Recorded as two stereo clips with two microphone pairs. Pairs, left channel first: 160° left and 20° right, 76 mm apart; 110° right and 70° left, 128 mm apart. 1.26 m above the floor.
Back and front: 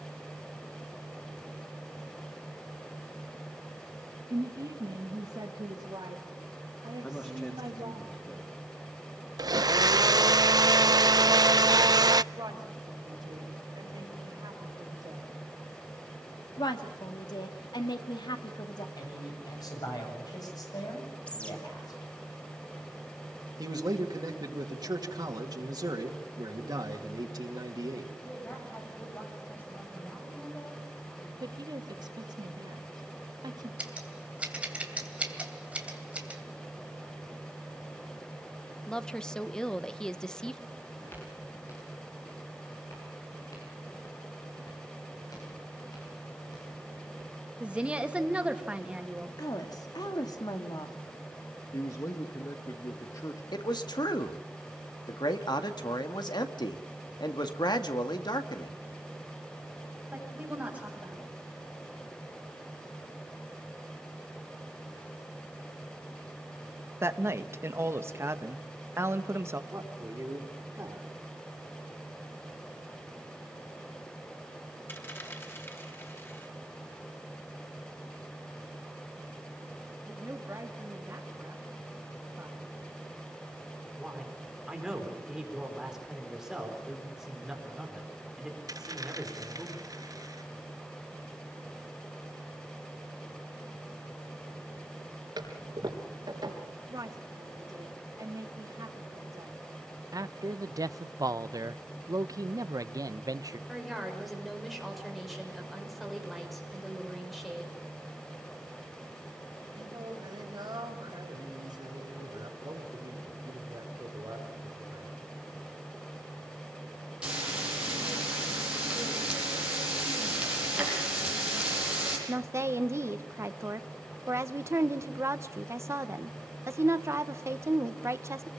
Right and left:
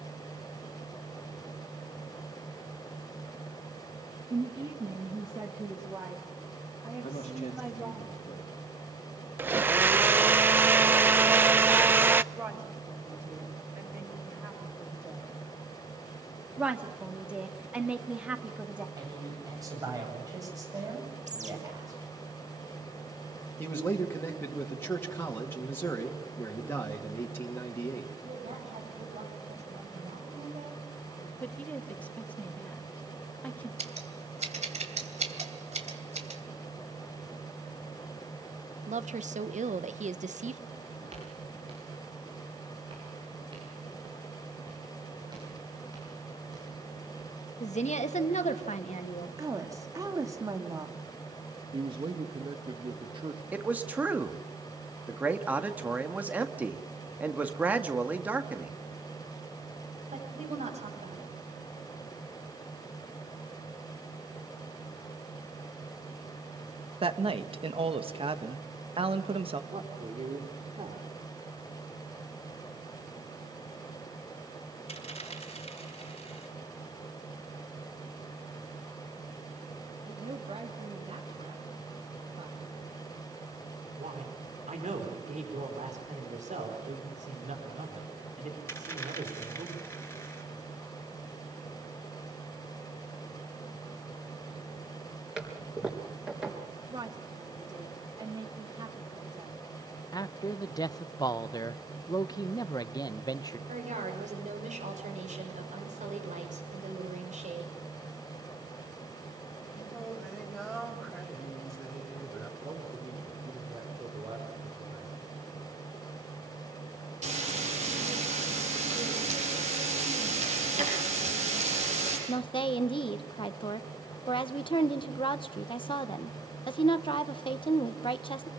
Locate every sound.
4.3 s a woman speaking: 20° left, 1.8 m; by 8.0 s 10° right, 5 m
7.0 s a man speaking: 135° right, 3 m
9.4 s a blender: straight ahead, 0.5 m
12.3 s a woman speaking: 5° left, 5.5 m
16.6 s a woman speaking: 155° left, 2 m
19.0 s a man speaking: 135° left, 8.5 m
21.3 s a bird: 85° left, 2.0 m
23.6 s a man speaking: 35° right, 2.5 m
28.1 s a woman speaking: 100° left, 8 m
31.4 s a woman speaking: 30° right, 2.5 m
33.8 s scissors: 55° left, 2.5 m
38.9 s a woman speaking: 80° left, 0.8 m
40.7 s footsteps: 105° left, 9.5 m; by 47.3 s 135° left, 14.5 m
47.6 s a woman speaking: 90° right, 1.9 m
49.4 s a woman speaking: 135° left, 2.5 m
51.7 s a man speaking: 120° left, 1.7 m
53.5 s a man speaking: 150° left, 2.0 m
60.1 s a woman speaking: 50° left, 7.5 m
67.0 s a woman speaking: 35° left, 1.7 m
69.7 s a man speaking: 30° left, 4 m
74.9 s a dropped coin: 140° right, 3.5 m
80.0 s a woman speaking: 35° left, 3 m
84.0 s a man speaking: 65° left, 4.5 m
88.7 s a dropped coin: 40° right, 2.5 m
95.4 s a toilet flushing: 10° right, 4 m
96.9 s a woman speaking: 20° left, 2.5 m
100.1 s a man speaking: 50° right, 0.7 m
103.7 s a woman speaking: 70° left, 6.5 m
109.7 s singing: 20° right, 4 m
112.6 s a man speaking: 20° left, 4 m
117.2 s frying: 55° left, 7 m
122.3 s a woman speaking: 65° right, 1.3 m